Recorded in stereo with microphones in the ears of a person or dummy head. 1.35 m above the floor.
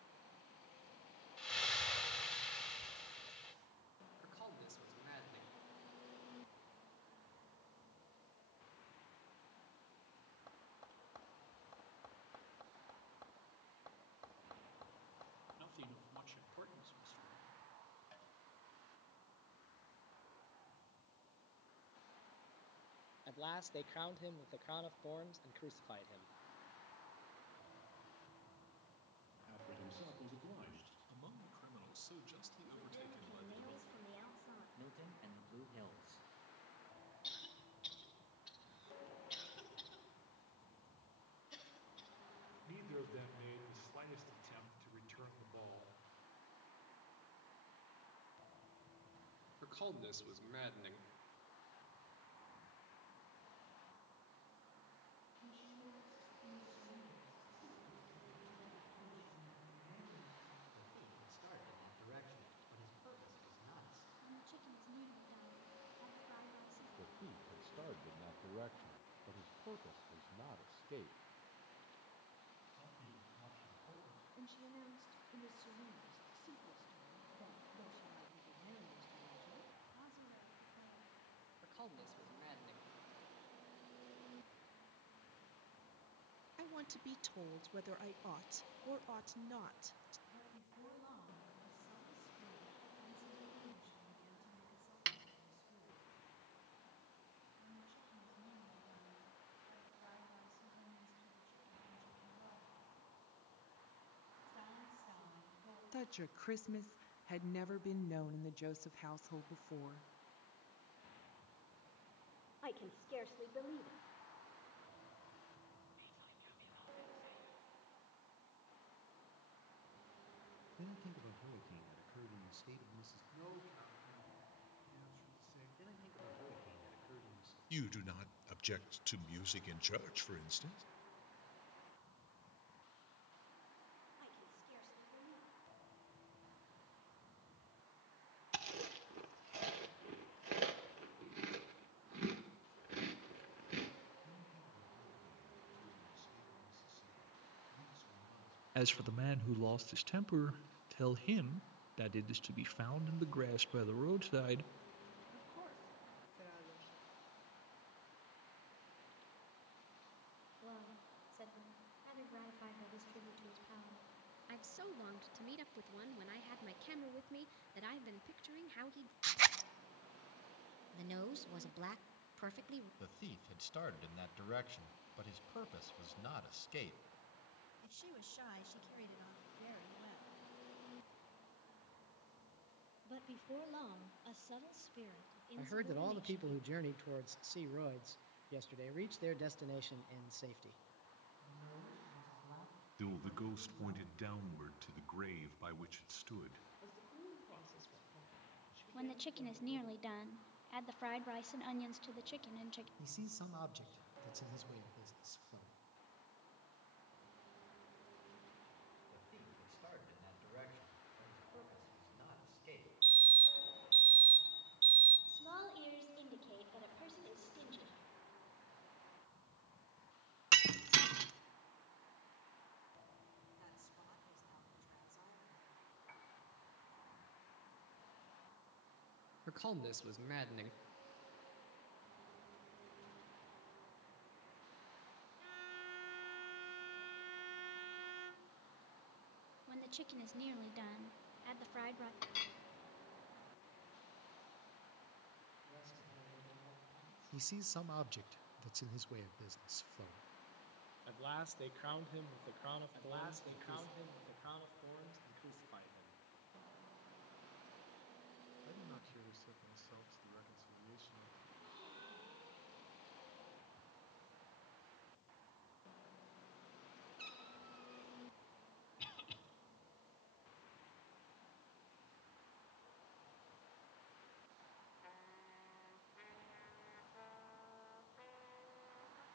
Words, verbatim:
The calmness was maddening. Nothing of much importance, Mister At last they crowned him with a crown of thorns and crucified him. Alfred himself was obliged. Among the criminals so justly overtaken by the devil, from the outside. Milton and the Blue Hills. Neither of them made the slightest attempt to return the ball. Her calmness was maddening. Started in that direction, but his purpose was nice. And the chickens knew to be done. All the fried rice. The thief had started in that direction, but his purpose was not escape. Nothing much important. And she announced in the serenest, simplest tone that, though she might neither marry Mister Winter, Azarel declared. Her calmness was maddening. I want to be told whether I ought or ought not. But before long, a subtle spring of fanciful emotion began to make itself felt in the school. And the chickens knew to be done. Add the fried rice and onions to the chicken and chicken broth. Stein, Stein, gold. Such a Christmas had never been known in the Joseph household before. I can scarcely believe it. Then I think of a hurricane that occurred in the state of Mississippi. No, Captain. The answer is the same. Then I think of a hurricane that occurred in Mississippi. You do not object to music in church, for instance? I can scarcely believe it. Then I think of a hurricane that occurred in the state of Mississippi. These were not as... As for the man who lost his temper, tell him that it is to be found in the grass by the roadside. Of course, said Alyosha. Well, said Will, rather gratified by this tribute to his power. I've so longed to meet up with one when I had my camera with me that I've been picturing how he'd... The nose was a black, perfectly... The thief had started in that direction, but his purpose was not escape. If she was shy, she carried it off very well. But before long, a subtle spirit of I heard that all the people who journeyed towards C. Royds yesterday reached their destination in safety. The nose was a black... Still, the ghost pointed downward to the grave by which it stood. As the cooling process went on, when the chicken is nearly done, add the fried rice and onions to the chicken and chicken... He sees some object gets in his way of business, Will. The thief had started in that direction, but his purpose was not escape. Small ears indicate that a person is stingy. That spot is Alcatraz Island. Her calmness was maddening. When the chicken is nearly done, add the fried rice. You asking how I know all that happens? He sees some object that's in his way of business, Flo. At last they crowned him with a crown of thorns. At last they crowned him with a crown of thorns and crucified him. I do not care to set myself to the reconciliation of...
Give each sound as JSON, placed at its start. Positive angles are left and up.
{"t": 1.4, "sound": "a splash", "side_deg": 5, "distance_m": 2.5}
{"t": 4.2, "sound": "a man speaking", "side_deg": -75, "distance_m": 4.5}
{"t": 10.5, "sound": "tapping", "side_deg": -15, "distance_m": 3.5}
{"t": 15.6, "sound": "a man speaking", "side_deg": -85, "distance_m": 3.0}
{"t": 18.1, "sound": "tapping", "side_deg": -5, "distance_m": 8.5}
{"t": 23.3, "sound": "a man speaking", "side_deg": 20, "distance_m": 0.6}
{"t": 29.5, "sound": "a man speaking", "side_deg": -30, "distance_m": 3.0}
{"t": 31.1, "sound": "a man speaking", "side_deg": -85, "distance_m": 2.5}
{"t": 32.7, "sound": "a woman speaking", "side_deg": -50, "distance_m": 4.0}
{"t": 34.8, "sound": "a man speaking", "side_deg": -40, "distance_m": 2.0}
{"t": 37.2, "sound": "a cough", "side_deg": 0, "distance_m": 4.5}
{"t": 42.7, "sound": "a man speaking", "side_deg": -60, "distance_m": 3.5}
{"t": 49.6, "sound": "a man speaking", "side_deg": -50, "distance_m": 3.0}
{"t": 55.4, "sound": "a woman speaking", "side_deg": -30, "distance_m": 9.5}
{"t": 60.8, "sound": "a man speaking", "side_deg": -80, "distance_m": 5.5}
{"t": 64.2, "sound": "a woman speaking", "side_deg": -85, "distance_m": 2.5}
{"t": 67.0, "sound": "a man speaking", "side_deg": -25, "distance_m": 0.7}
{"t": 72.8, "sound": "a man speaking", "side_deg": -5, "distance_m": 6.0}
{"t": 74.4, "sound": "a woman speaking", "side_deg": -20, "distance_m": 2.5}
{"t": 79.9, "sound": "a woman speaking", "side_deg": -80, "distance_m": 3.0}
{"t": 81.6, "sound": "a man speaking", "side_deg": -25, "distance_m": 2.5}
{"t": 86.6, "sound": "a woman speaking", "side_deg": -45, "distance_m": 0.8}
{"t": 90.3, "sound": "a woman speaking", "side_deg": -50, "distance_m": 9.5}
{"t": 95.1, "sound": "a snare drum", "side_deg": -50, "distance_m": 1.0}
{"t": 97.6, "sound": "a woman speaking", "side_deg": -55, "distance_m": 10.0}
{"t": 104.5, "sound": "a woman speaking", "side_deg": -35, "distance_m": 8.0}
{"t": 105.9, "sound": "a woman speaking", "side_deg": 50, "distance_m": 0.6}
{"t": 112.6, "sound": "a woman speaking", "side_deg": 10, "distance_m": 1.4}
{"t": 116.0, "sound": "whispering", "side_deg": -15, "distance_m": 0.7}
{"t": 120.8, "sound": "a man speaking", "side_deg": -65, "distance_m": 1.3}
{"t": 123.3, "sound": "a man speaking", "side_deg": -75, "distance_m": 4.5}
{"t": 125.8, "sound": "a man speaking", "side_deg": -5, "distance_m": 2.5}
{"t": 127.7, "sound": "a man speaking", "side_deg": 40, "distance_m": 0.9}
{"t": 134.2, "sound": "a woman speaking", "side_deg": -75, "distance_m": 4.0}
{"t": 138.5, "sound": "chewing", "side_deg": -35, "distance_m": 1.2}
{"t": 144.2, "sound": "a man speaking", "side_deg": -85, "distance_m": 8.0}
{"t": 148.8, "sound": "a man speaking", "side_deg": -70, "distance_m": 0.5}
{"t": 155.3, "sound": "a woman speaking", "side_deg": -15, "distance_m": 2.5}
{"t": 160.6, "sound": "a woman speaking", "side_deg": -45, "distance_m": 5.5}
{"t": 164.5, "sound": "a woman speaking", "side_deg": -45, "distance_m": 0.7}
{"t": 169.2, "sound": "a zipper", "side_deg": -55, "distance_m": 0.7}
{"t": 170.9, "sound": "a woman speaking", "side_deg": -60, "distance_m": 0.9}
{"t": 173.0, "sound": "a man speaking", "side_deg": 60, "distance_m": 0.9}
{"t": 177.8, "sound": "a woman speaking", "side_deg": -75, "distance_m": 1.7}
{"t": 183.1, "sound": "a woman speaking", "side_deg": -30, "distance_m": 1.8}
{"t": 185.6, "sound": "a man speaking", "side_deg": -50, "distance_m": 0.8}
{"t": 191.4, "sound": "a woman speaking", "side_deg": -75, "distance_m": 6.5}
{"t": 193.0, "sound": "a man speaking", "side_deg": -70, "distance_m": 1.0}
{"t": 196.8, "sound": "a woman speaking", "side_deg": 10, "distance_m": 5.0}
{"t": 198.9, "sound": "a woman speaking", "side_deg": 5, "distance_m": 1.2}
{"t": 203.0, "sound": "a man speaking", "side_deg": -80, "distance_m": 2.0}
{"t": 209.1, "sound": "a man speaking", "side_deg": -45, "distance_m": 6.0}
{"t": 213.0, "sound": "a fire alarm", "side_deg": -55, "distance_m": 3.0}
{"t": 215.3, "sound": "a woman speaking", "side_deg": -25, "distance_m": 6.0}
{"t": 220.5, "sound": "breaking glass", "side_deg": -65, "distance_m": 0.9}
{"t": 223.6, "sound": "a woman speaking", "side_deg": -65, "distance_m": 5.5}
{"t": 226.1, "sound": "a piano", "side_deg": -5, "distance_m": 5.5}
{"t": 229.5, "sound": "a man speaking", "side_deg": -60, "distance_m": 1.0}
{"t": 235.4, "sound": "a violin", "side_deg": -60, "distance_m": 0.6}
{"t": 239.7, "sound": "a woman speaking", "side_deg": -50, "distance_m": 1.0}
{"t": 242.2, "sound": "a clink", "side_deg": 45, "distance_m": 1.3}
{"t": 245.6, "sound": "a man speaking", "side_deg": -30, "distance_m": 8.5}
{"t": 247.3, "sound": "a man speaking", "side_deg": -65, "distance_m": 0.6}
{"t": 251.1, "sound": "a man speaking", "side_deg": -50, "distance_m": 1.1}
{"t": 252.9, "sound": "a man speaking", "side_deg": -75, "distance_m": 2.0}
{"t": 258.6, "sound": "a man speaking", "side_deg": -80, "distance_m": 1.7}
{"t": 261.5, "sound": "a gasp", "side_deg": -20, "distance_m": 3.5}
{"t": 267.2, "sound": "a cat meowing", "side_deg": -45, "distance_m": 3.5}
{"t": 269.0, "sound": "a cough", "side_deg": 10, "distance_m": 3.5}
{"t": 275.0, "sound": "a trumpet", "side_deg": 0, "distance_m": 2.5}